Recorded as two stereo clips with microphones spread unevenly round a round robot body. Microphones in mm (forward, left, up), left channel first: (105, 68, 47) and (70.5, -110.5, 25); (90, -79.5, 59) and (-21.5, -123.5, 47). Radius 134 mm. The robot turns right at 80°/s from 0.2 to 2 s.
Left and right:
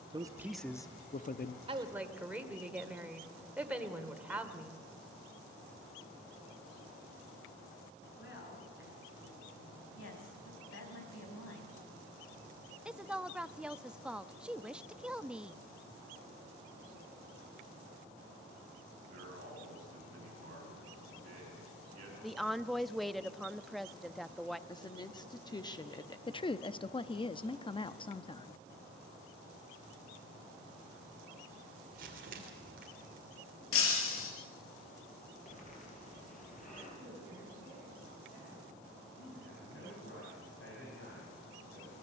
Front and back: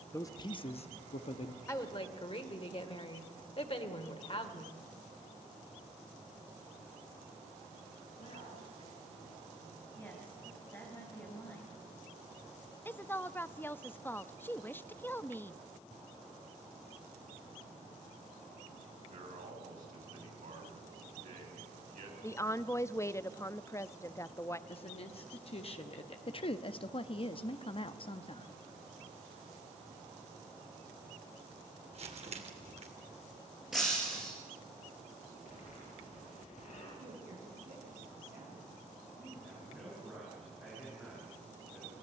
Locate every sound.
0.1 s a man speaking: 45° right, 0.9 m; by 1.6 s 65° left, 0.9 m
1.7 s a woman speaking: 45° right, 2 m; by 4.8 s 20° right, 2 m
8.2 s a woman speaking: 50° left, 8.5 m
9.9 s a woman speaking: 95° left, 4 m
12.8 s a woman speaking: 45° right, 0.6 m
19.1 s a man speaking: 160° right, 5.5 m
22.2 s a woman speaking: 30° right, 0.6 m
24.7 s a woman speaking: 10° left, 1.1 m
26.3 s a woman speaking: 20° left, 0.8 m
31.9 s crumpling: 145° right, 2.5 m
33.7 s breaking glass: 110° left, 2.5 m
35.5 s breathing: 30° left, 9.5 m
37.0 s a woman speaking: 170° left, 7 m
39.2 s a man speaking: 125° left, 5.5 m